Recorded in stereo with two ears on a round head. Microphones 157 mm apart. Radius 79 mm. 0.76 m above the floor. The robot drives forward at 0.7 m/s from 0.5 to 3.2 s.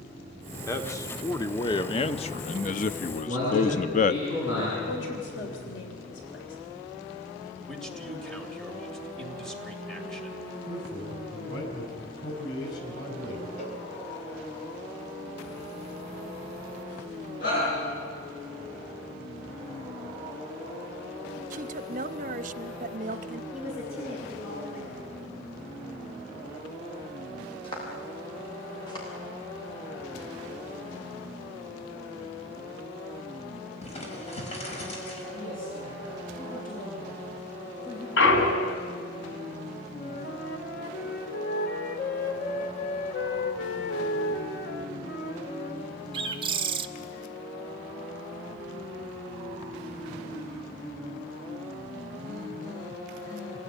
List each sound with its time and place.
0.7 s a man speaking: 15° left (ahead or behind), 1.7 m; by 4.2 s 45° left (ahead or behind), 0.6 m
3.2 s a man speaking: 75° left (ahead or behind), 9 m
4.9 s a woman speaking: 75° left (ahead or behind), 3.5 m
7.7 s a man speaking: 5° left (ahead or behind), 3 m
10.7 s a man speaking: 60° left (ahead or behind), 6 m
13.6 s a cowbell: 45° left (ahead or behind), 2.5 m
17.4 s a shout: 55° left (ahead or behind), 9.5 m
21.5 s a woman speaking: 45° right (ahead or behind), 0.8 m
23.5 s a woman speaking: 40° left (ahead or behind), 9.5 m
27.6 s footsteps: 30° left (ahead or behind), 8 m; by 29.1 s 25° left (ahead or behind), 8.5 m
33.8 s crumpling: 40° left (ahead or behind), 5.5 m
35.3 s a woman speaking: 55° left (ahead or behind), 7.5 m
38.2 s a clunk: 80° left, 3 m
39.9 s a flute: 65° left (ahead or behind), 2.5 m
46.1 s a bird: 30° right (ahead or behind), 1.0 m